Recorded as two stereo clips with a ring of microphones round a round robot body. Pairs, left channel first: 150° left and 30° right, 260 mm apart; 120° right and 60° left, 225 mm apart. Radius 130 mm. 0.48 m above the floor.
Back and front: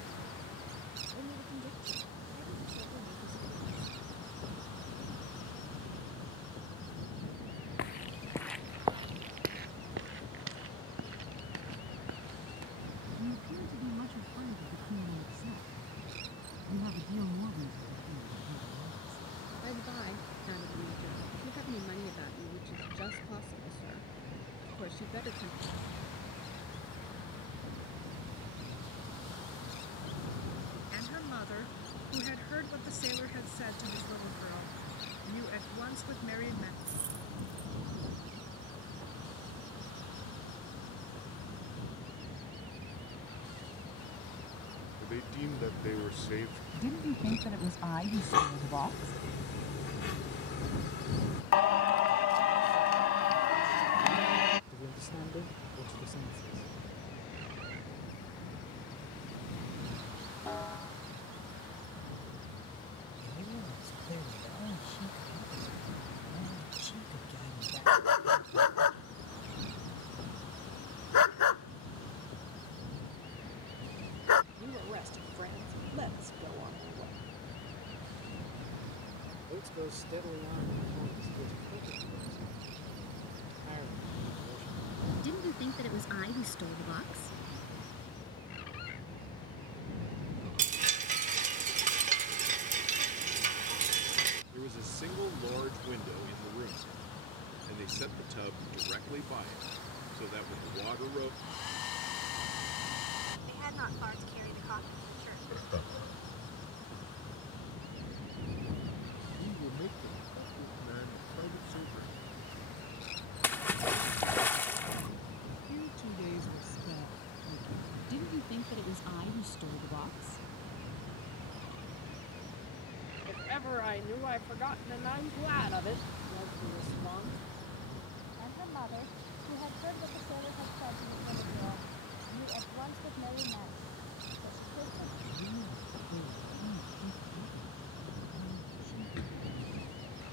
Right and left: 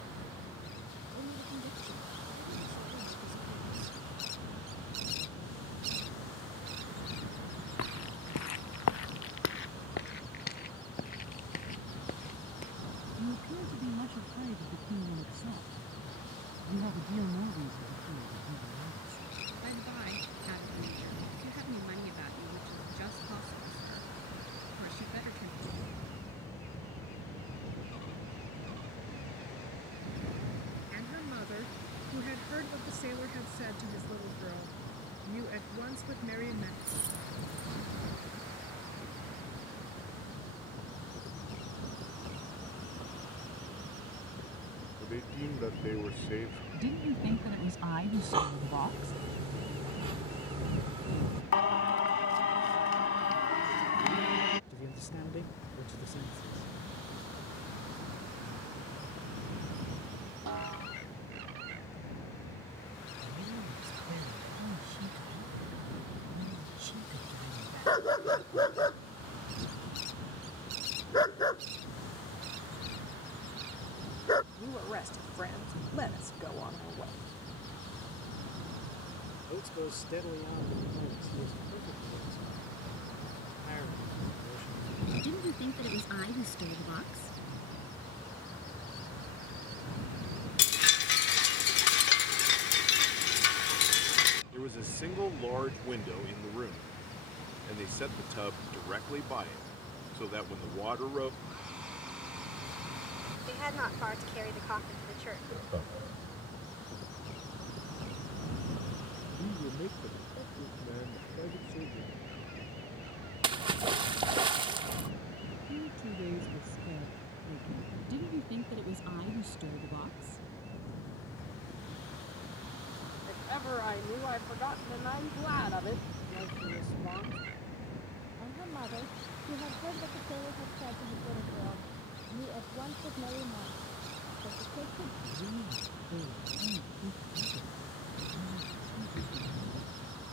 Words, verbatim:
They deemed that they were safe. Didn't you think that it was I who stole the box? Do you understand it? Or to the senses? You arrested, friends. Let us go on our way. Oates goes steadily on with the opponents. He was perfect for us. Ireland. Didn't you think that it was I who stole the box? There was a single large window in the room, and they set the tub directly by it, so that when the water rose... They had not far to carry the coffin to the church. We will make them of this man a private surgery. You two days were spent thinking. Didn't you think that it was I who stole the box? If ever I knew I'd forgotten, and I'm glad of it, was the response. And her mother, who had heard of the story of his cousin Isabel, knew at once with Mary Magdalene.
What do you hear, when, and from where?
1.1 s a woman speaking: 30° left
7.8 s footsteps: 160° right; by 12.7 s 60° right
13.2 s a woman speaking: 10° left
19.6 s a woman speaking: 75° left
25.6 s an explosion: 160° left
30.9 s a woman speaking: 115° left
36.8 s keys jangling: 20° left
45.0 s a man speaking: 160° left
46.7 s a woman speaking: 70° left
48.1 s breathing: 120° left
51.5 s singing: 170° right
54.7 s a man speaking: 140° right
60.5 s a snare drum: 65° left
63.2 s a man speaking: 85° left
67.9 s a dog barking: 165° left
74.5 s a woman speaking: 55° right
79.5 s a man speaking: 85° right
85.2 s a woman speaking: 165° right
90.6 s a chime: 90° right
94.5 s a man speaking: 15° right
101.4 s a hair dryer: 145° left
103.5 s a woman speaking: 25° right
105.5 s laughter: 130° left
109.4 s a man speaking: straight behind
113.4 s a splash: 80° left
115.7 s a woman speaking: 120° left
118.0 s a woman speaking: 110° left
123.3 s a woman speaking: 175° right
128.4 s a woman speaking: 145° left
135.2 s a man speaking: 120° left
139.2 s a drawer: 170° right